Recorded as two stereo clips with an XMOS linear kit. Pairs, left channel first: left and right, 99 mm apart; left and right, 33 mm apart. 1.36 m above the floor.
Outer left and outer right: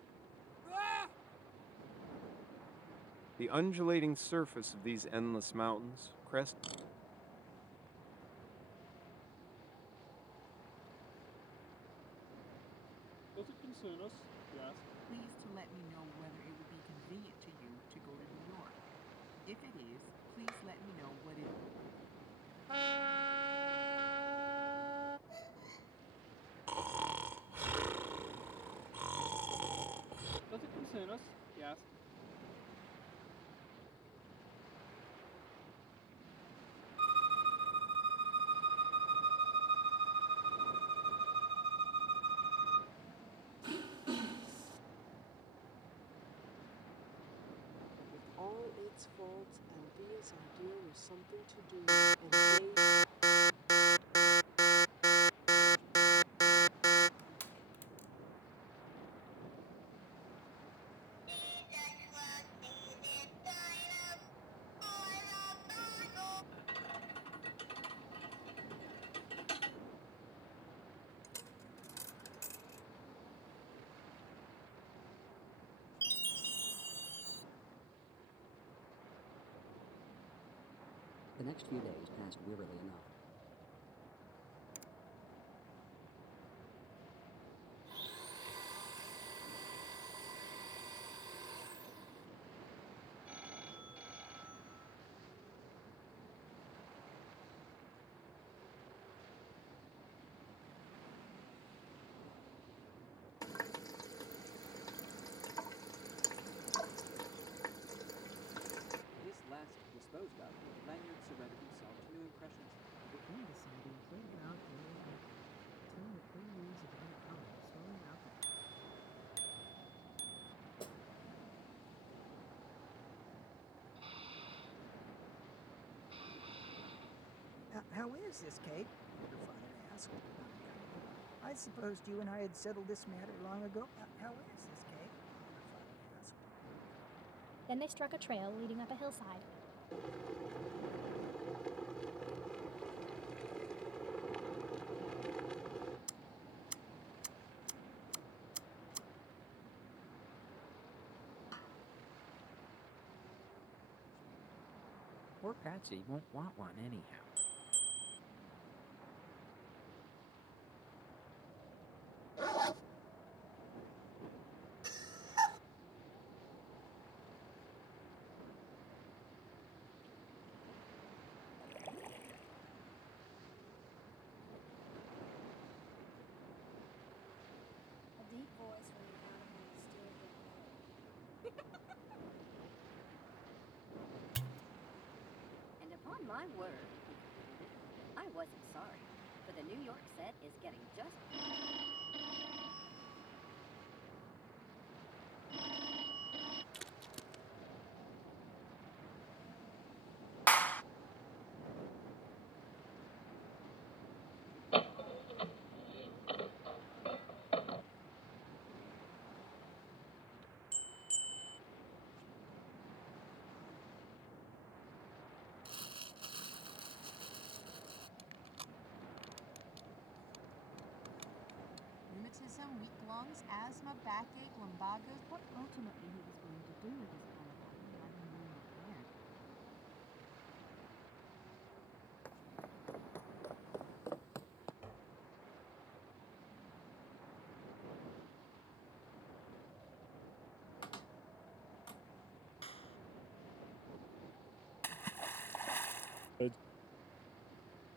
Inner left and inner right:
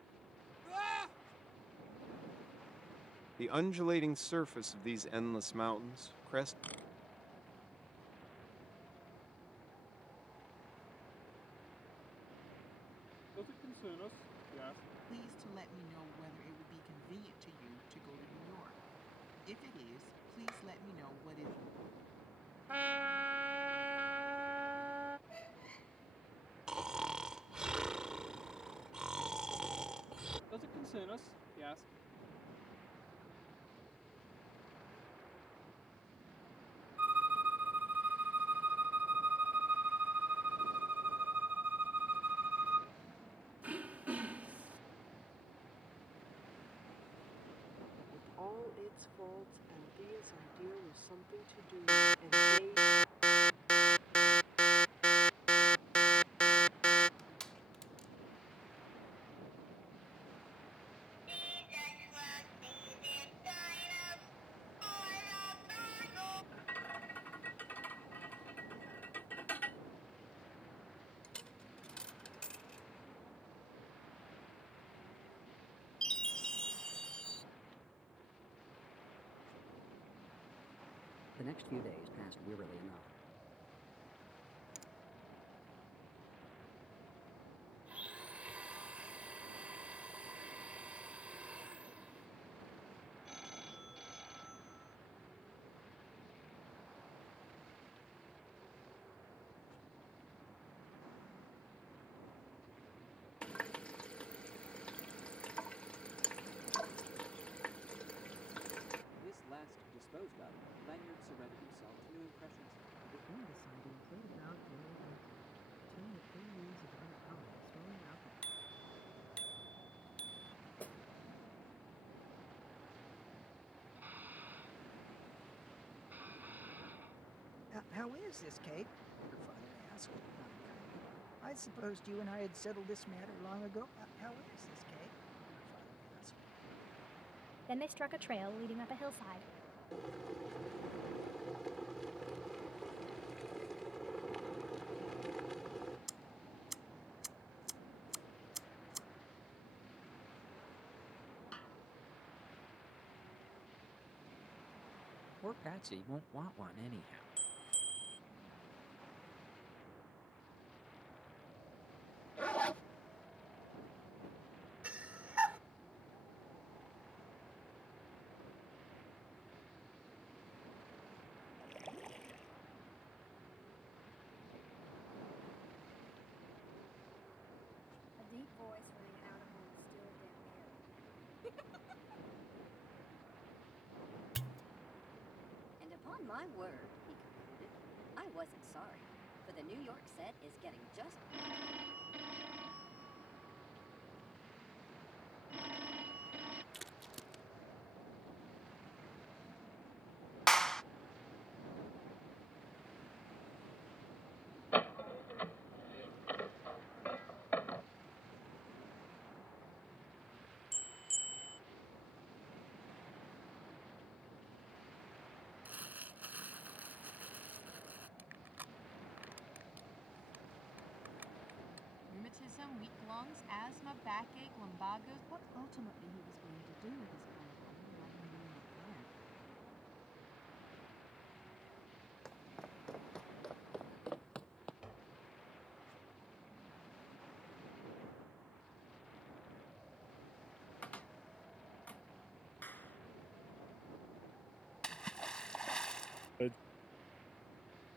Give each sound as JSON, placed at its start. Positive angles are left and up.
{"t": 0.7, "sound": "a scream", "side_deg": -20}
{"t": 3.4, "sound": "a man speaking", "side_deg": -20}
{"t": 6.6, "sound": "a camera shutter", "side_deg": 65}
{"t": 13.3, "sound": "a man speaking", "side_deg": 80}
{"t": 15.1, "sound": "a woman speaking", "side_deg": -15}
{"t": 20.5, "sound": "a clap", "side_deg": -5}
{"t": 22.7, "sound": "a trumpet", "side_deg": -60}
{"t": 25.3, "sound": "a squeak", "side_deg": 40}
{"t": 26.7, "sound": "snoring", "side_deg": -25}
{"t": 30.5, "sound": "a man speaking", "side_deg": -15}
{"t": 37.0, "sound": "a violin", "side_deg": -70}
{"t": 43.6, "sound": "throat clearing", "side_deg": -55}
{"t": 48.0, "sound": "a woman speaking", "side_deg": -50}
{"t": 51.9, "sound": "an alarm", "side_deg": 35}
{"t": 57.2, "sound": "crushing", "side_deg": 20}
{"t": 61.3, "sound": "singing", "side_deg": -40}
{"t": 66.5, "sound": "a rattle", "side_deg": 80}
{"t": 71.2, "sound": "a dropped coin", "side_deg": 30}
{"t": 76.0, "sound": "a chime", "side_deg": 25}
{"t": 81.4, "sound": "a man speaking", "side_deg": 55}
{"t": 84.8, "sound": "a finger snap", "side_deg": -20}
{"t": 87.8, "sound": "a blender", "side_deg": -45}
{"t": 93.2, "sound": "a phone ringing", "side_deg": -15}
{"t": 103.4, "sound": "a running tap", "side_deg": 35}
{"t": 109.2, "sound": "a man speaking", "side_deg": 0}
{"t": 113.3, "sound": "a man speaking", "side_deg": 35}
{"t": 118.4, "sound": "a bicycle bell", "side_deg": 35}
{"t": 120.8, "sound": "a snare drum", "side_deg": 60}
{"t": 124.0, "sound": "dishes clattering", "side_deg": -70}
{"t": 127.7, "sound": "a man speaking", "side_deg": 25}
{"t": 134.0, "sound": "a man speaking", "side_deg": 25}
{"t": 137.7, "sound": "a woman speaking", "side_deg": -55}
{"t": 139.9, "sound": "boiling", "side_deg": 5}
{"t": 146.1, "sound": "ticking", "side_deg": -10}
{"t": 151.5, "sound": "a snare drum", "side_deg": 35}
{"t": 155.4, "sound": "a man speaking", "side_deg": 15}
{"t": 157.4, "sound": "a bell", "side_deg": 25}
{"t": 162.4, "sound": "a zipper", "side_deg": 45}
{"t": 164.8, "sound": "breathing", "side_deg": -50}
{"t": 171.6, "sound": "a splash", "side_deg": 20}
{"t": 178.2, "sound": "a woman speaking", "side_deg": 60}
{"t": 181.4, "sound": "a giggle", "side_deg": -5}
{"t": 184.3, "sound": "a pop", "side_deg": 0}
{"t": 185.8, "sound": "a woman speaking", "side_deg": -15}
{"t": 191.3, "sound": "a phone ringing", "side_deg": -55}
{"t": 196.7, "sound": "a crack", "side_deg": 5}
{"t": 200.5, "sound": "a clap", "side_deg": 15}
{"t": 204.7, "sound": "a door slam", "side_deg": 85}
{"t": 210.7, "sound": "a bell", "side_deg": 10}
{"t": 215.7, "sound": "crumpling", "side_deg": -60}
{"t": 218.2, "sound": "crushing", "side_deg": -85}
{"t": 222.1, "sound": "a woman speaking", "side_deg": -35}
{"t": 225.3, "sound": "a woman speaking", "side_deg": -15}
{"t": 232.2, "sound": "footsteps", "side_deg": 15}
{"t": 234.8, "sound": "tapping", "side_deg": -25}
{"t": 240.8, "sound": "a cupboard door", "side_deg": 55}
{"t": 242.6, "sound": "a clap", "side_deg": 75}
{"t": 244.8, "sound": "a splash", "side_deg": 25}
{"t": 246.4, "sound": "hammering", "side_deg": 55}